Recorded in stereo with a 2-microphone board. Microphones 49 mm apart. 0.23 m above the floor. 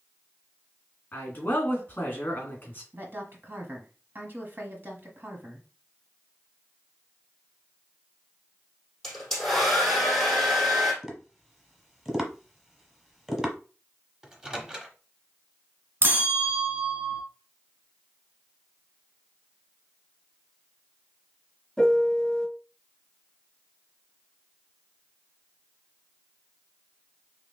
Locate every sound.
1.1 s a man speaking: 35° left (ahead or behind), 3 m
2.9 s a woman speaking: 45° right (ahead or behind), 1.4 m
9.0 s a hair dryer: 10° left (ahead or behind), 3 m
11.0 s tapping: 10° right (ahead or behind), 1.1 m
14.2 s a microwave: 10° right (ahead or behind), 0.9 m
16.0 s a bell: 40° right (ahead or behind), 0.9 m
21.8 s a piano: 10° left (ahead or behind), 1.6 m